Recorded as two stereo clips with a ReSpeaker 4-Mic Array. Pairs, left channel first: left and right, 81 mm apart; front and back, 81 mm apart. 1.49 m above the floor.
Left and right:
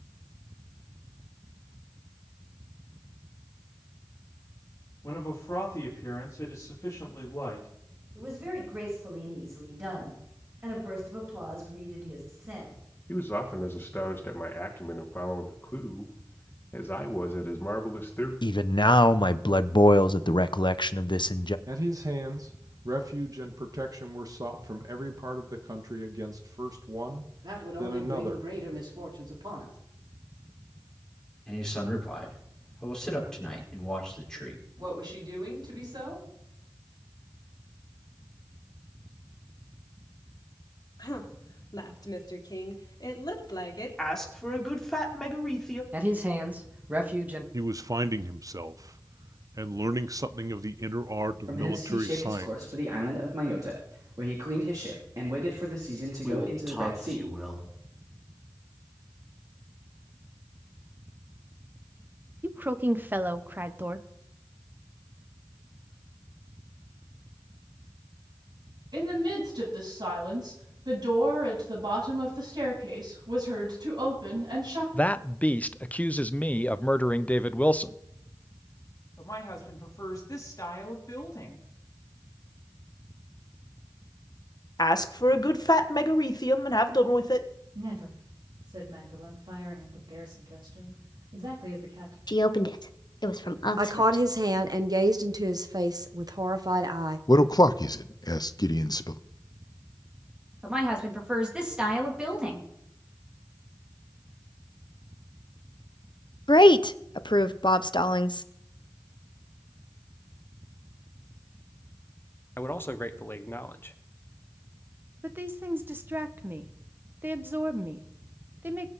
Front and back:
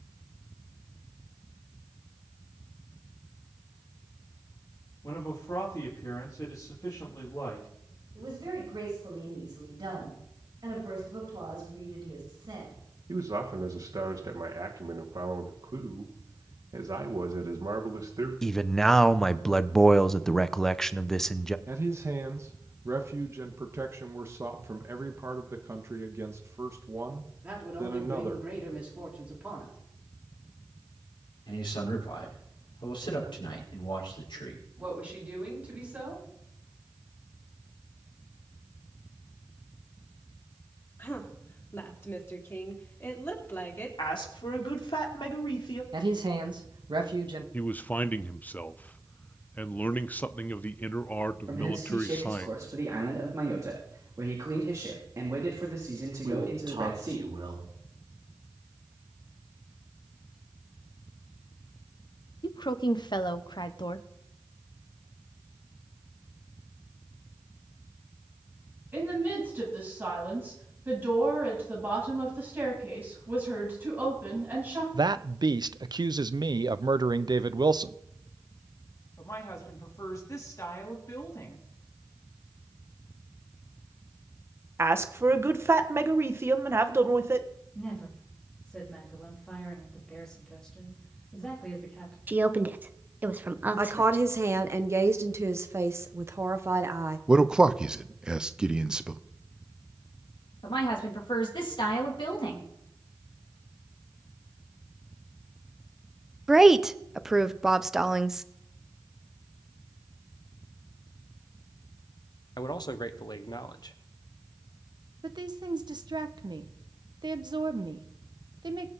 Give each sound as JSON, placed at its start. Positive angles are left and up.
{"t": 5.0, "sound": "a man speaking", "azimuth_deg": 45, "distance_m": 2.5}
{"t": 8.2, "sound": "a woman speaking", "azimuth_deg": -145, "distance_m": 6.5}
{"t": 13.1, "sound": "a man speaking", "azimuth_deg": 155, "distance_m": 1.5}
{"t": 18.4, "sound": "a man speaking", "azimuth_deg": 85, "distance_m": 0.7}
{"t": 21.7, "sound": "a man speaking", "azimuth_deg": -125, "distance_m": 1.1}
{"t": 27.4, "sound": "a man speaking", "azimuth_deg": -105, "distance_m": 4.5}
{"t": 31.5, "sound": "a man speaking", "azimuth_deg": 10, "distance_m": 4.5}
{"t": 34.8, "sound": "a woman speaking", "azimuth_deg": -110, "distance_m": 8.0}
{"t": 41.0, "sound": "a woman speaking", "azimuth_deg": 60, "distance_m": 3.5}
{"t": 44.0, "sound": "a woman speaking", "azimuth_deg": 5, "distance_m": 3.5}
{"t": 45.9, "sound": "a man speaking", "azimuth_deg": -160, "distance_m": 1.8}
{"t": 47.5, "sound": "a man speaking", "azimuth_deg": -65, "distance_m": 0.5}
{"t": 51.5, "sound": "a man speaking", "azimuth_deg": -130, "distance_m": 3.0}
{"t": 56.2, "sound": "a man speaking", "azimuth_deg": -175, "distance_m": 4.0}
{"t": 62.4, "sound": "a woman speaking", "azimuth_deg": -25, "distance_m": 0.9}
{"t": 68.9, "sound": "a woman speaking", "azimuth_deg": -115, "distance_m": 8.5}
{"t": 74.9, "sound": "a man speaking", "azimuth_deg": 160, "distance_m": 0.6}
{"t": 79.2, "sound": "a woman speaking", "azimuth_deg": 50, "distance_m": 3.5}
{"t": 84.8, "sound": "a woman speaking", "azimuth_deg": 120, "distance_m": 1.2}
{"t": 87.8, "sound": "a woman speaking", "azimuth_deg": -80, "distance_m": 3.5}
{"t": 92.3, "sound": "a woman speaking", "azimuth_deg": 110, "distance_m": 1.0}
{"t": 93.8, "sound": "a woman speaking", "azimuth_deg": -125, "distance_m": 1.1}
{"t": 97.3, "sound": "a man speaking", "azimuth_deg": 100, "distance_m": 0.6}
{"t": 100.6, "sound": "a woman speaking", "azimuth_deg": -10, "distance_m": 3.0}
{"t": 106.5, "sound": "a woman speaking", "azimuth_deg": 95, "distance_m": 0.7}
{"t": 112.6, "sound": "a man speaking", "azimuth_deg": 30, "distance_m": 0.9}
{"t": 115.2, "sound": "a woman speaking", "azimuth_deg": -155, "distance_m": 1.0}